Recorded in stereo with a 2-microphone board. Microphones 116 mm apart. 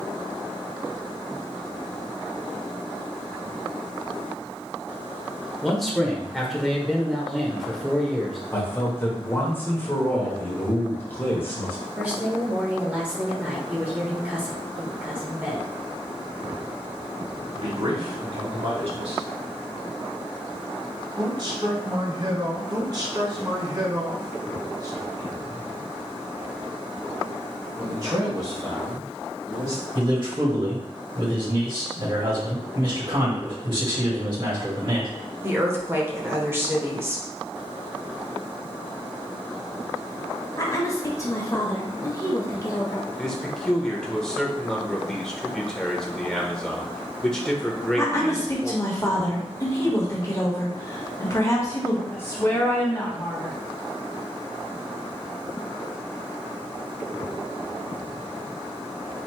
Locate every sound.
5.6 s a man speaking: centre (ahead or behind), 0.9 m
8.5 s a man speaking: 20° left (ahead or behind), 1.0 m
12.0 s a woman speaking: 15° right (ahead or behind), 1.0 m
17.5 s a man speaking: 65° right (ahead or behind), 2 m
21.2 s a man speaking: 45° right (ahead or behind), 2 m
22.7 s a man speaking: 35° right (ahead or behind), 1.0 m
27.8 s a man speaking: 35° right (ahead or behind), 1.5 m
29.9 s a man speaking: 45° right (ahead or behind), 2 m
35.4 s a woman speaking: 20° right (ahead or behind), 0.9 m
40.6 s a woman speaking: 30° left (ahead or behind), 1.0 m
43.2 s a man speaking: 5° left (ahead or behind), 0.8 m
48.0 s a woman speaking: 30° left (ahead or behind), 1.2 m
52.1 s a woman speaking: 25° left (ahead or behind), 1.3 m